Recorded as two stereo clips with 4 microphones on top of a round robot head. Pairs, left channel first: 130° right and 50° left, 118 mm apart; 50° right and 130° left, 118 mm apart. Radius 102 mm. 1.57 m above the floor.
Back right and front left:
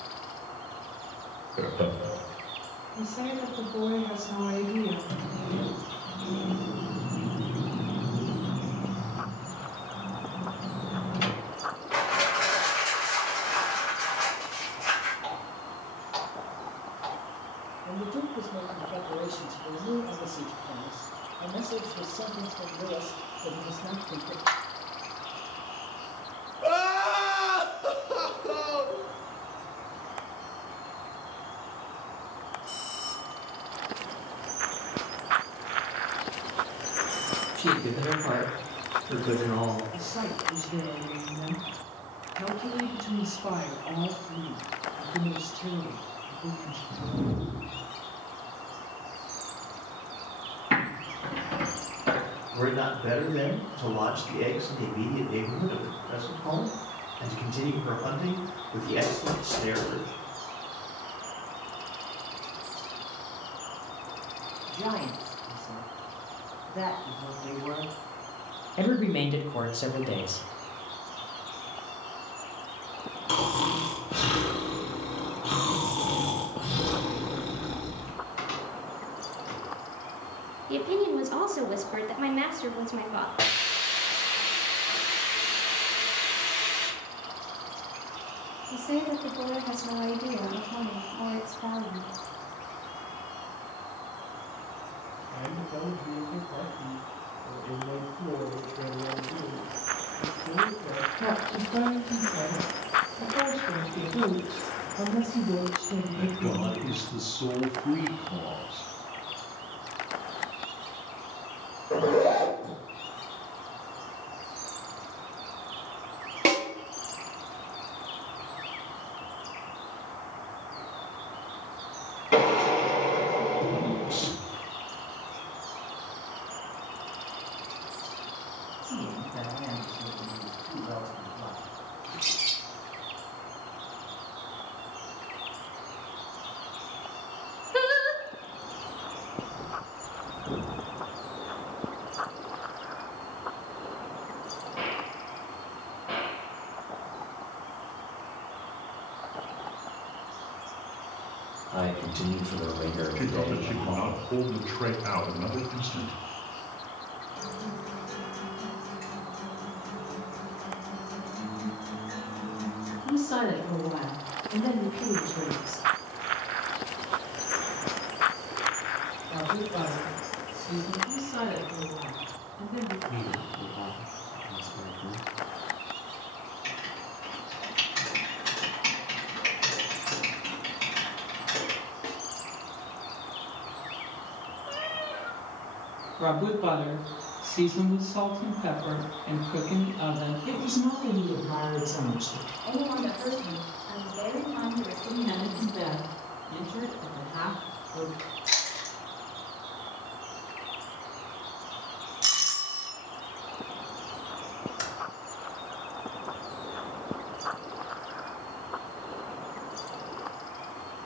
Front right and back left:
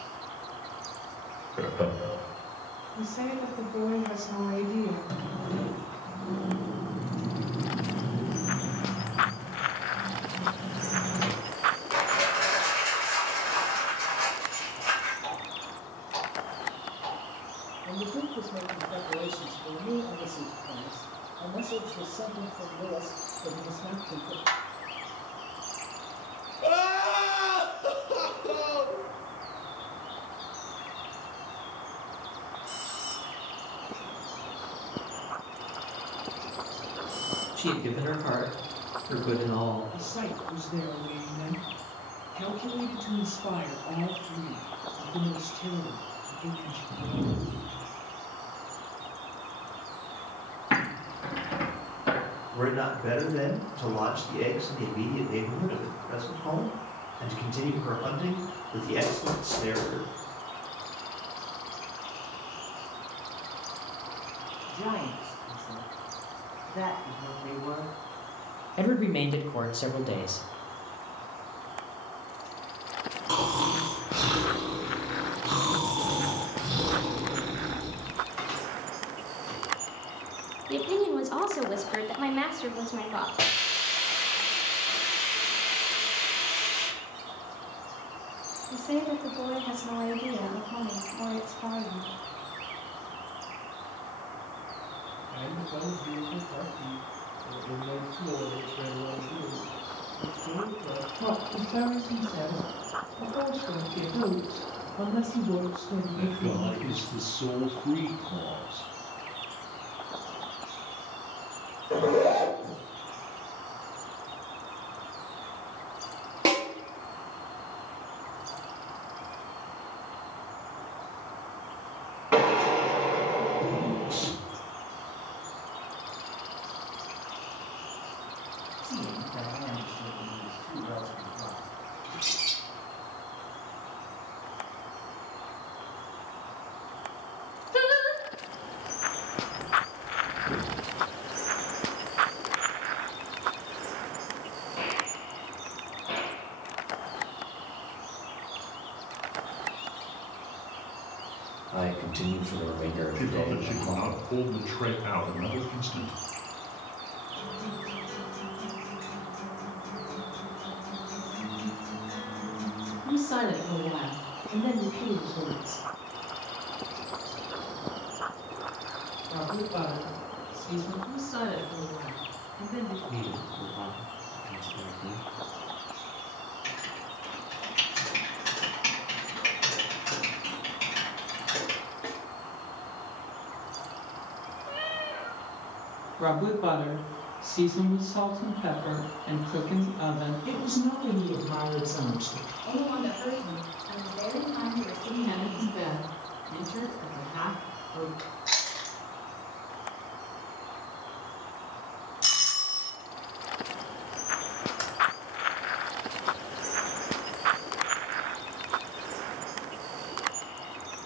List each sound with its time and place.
1.6 s laughter: 55° left, 0.6 m
3.0 s a woman speaking: 30° right, 1.5 m
5.1 s a sliding door: 110° right, 1.3 m
11.9 s crushing: 140° left, 1.0 m
15.2 s a running tap: 35° right, 1.8 m
17.9 s a man speaking: 50° left, 0.6 m
24.5 s a clap: 110° left, 1.0 m
26.6 s crying: 40° right, 0.5 m
32.6 s a bell: 120° right, 1.1 m
37.6 s a man speaking: 20° right, 1.0 m
39.9 s a woman speaking: 20° right, 0.8 m
46.9 s a whoosh: 90° left, 0.6 m
50.7 s typing on a keyboard: 5° left, 1.9 m
52.5 s a man speaking: 30° left, 1.4 m
59.0 s running footsteps: 55° right, 1.6 m
64.7 s a woman speaking: 35° right, 1.7 m
68.8 s a man speaking: 90° right, 0.6 m
73.3 s snoring: 170° right, 0.6 m
78.4 s a cupboard door: 135° right, 0.7 m
80.7 s a woman speaking: 40° left, 0.6 m
83.4 s a hiss: 60° right, 1.1 m
88.7 s a woman speaking: 35° left, 1.6 m
95.3 s a man speaking: 120° right, 1.3 m
101.2 s a woman speaking: 15° right, 1.4 m
106.2 s a man speaking: 135° left, 1.1 m
111.9 s a zipper: 75° right, 0.7 m
116.5 s a snare drum: 70° left, 0.7 m
122.3 s a drill: 155° right, 1.1 m
128.8 s a man speaking: 30° right, 2 m
132.0 s a bird: 70° left, 0.8 m
137.7 s singing: 40° right, 0.6 m
139.2 s breathing: 15° right, 1.2 m
144.8 s a gunshot: 35° right, 1.6 m
151.7 s a man speaking: 10° right, 1.7 m
153.2 s a man speaking: 25° right, 1.0 m
157.3 s a guitar: 50° right, 1.2 m
163.1 s a woman speaking: 95° right, 1.0 m
169.3 s a woman speaking: 5° left, 1.6 m
171.1 s a woman speaking: 40° left, 1.8 m
173.1 s a man speaking: 145° right, 0.5 m
176.6 s writing: 15° right, 1.8 m
182.0 s a snare drum: 120° right, 0.6 m
184.6 s a cat meowing: 60° right, 1.1 m
186.2 s a woman speaking: 5° left, 1.5 m
190.4 s a woman speaking: 30° right, 1.9 m
192.7 s a woman speaking: 25° right, 1.3 m
195.1 s a woman speaking: 10° left, 1.8 m
198.2 s chewing: 130° right, 1.1 m
202.2 s a doorbell: 5° right, 0.7 m
204.8 s typing on a keyboard: 120° right, 0.9 m